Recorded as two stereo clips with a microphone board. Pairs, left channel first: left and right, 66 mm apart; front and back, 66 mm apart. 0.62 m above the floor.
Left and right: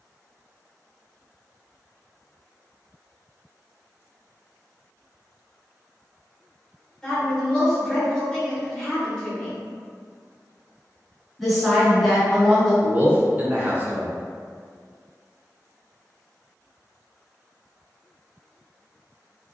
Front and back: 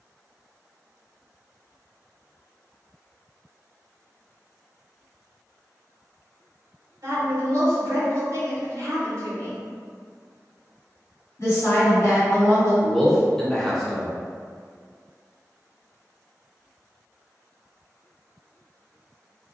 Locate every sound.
7.0 s a woman speaking: 165° left, 1.3 m
11.4 s a woman speaking: straight ahead, 1.7 m
12.8 s a man speaking: 75° right, 0.6 m